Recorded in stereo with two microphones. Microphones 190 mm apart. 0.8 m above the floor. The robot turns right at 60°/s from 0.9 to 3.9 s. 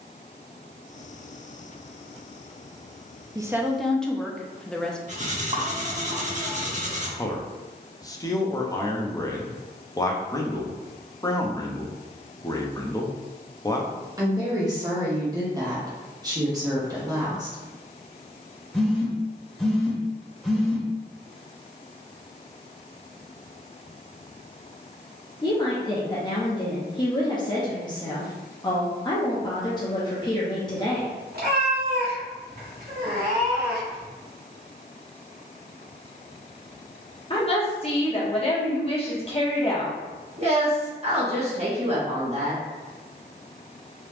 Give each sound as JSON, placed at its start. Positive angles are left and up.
{"t": 3.4, "sound": "a woman speaking", "azimuth_deg": -25, "distance_m": 0.5}
{"t": 5.1, "sound": "cutlery clinking", "side_deg": -45, "distance_m": 0.8}
{"t": 7.2, "sound": "a man speaking", "side_deg": 20, "distance_m": 0.7}
{"t": 14.2, "sound": "a woman speaking", "side_deg": -20, "distance_m": 1.0}
{"t": 18.7, "sound": "a phone buzzing", "side_deg": 0, "distance_m": 0.9}
{"t": 25.4, "sound": "a woman speaking", "side_deg": 25, "distance_m": 0.8}
{"t": 31.3, "sound": "a cat meowing", "side_deg": -60, "distance_m": 1.5}
{"t": 37.3, "sound": "a woman speaking", "side_deg": 35, "distance_m": 1.3}
{"t": 40.4, "sound": "a woman speaking", "side_deg": -35, "distance_m": 1.2}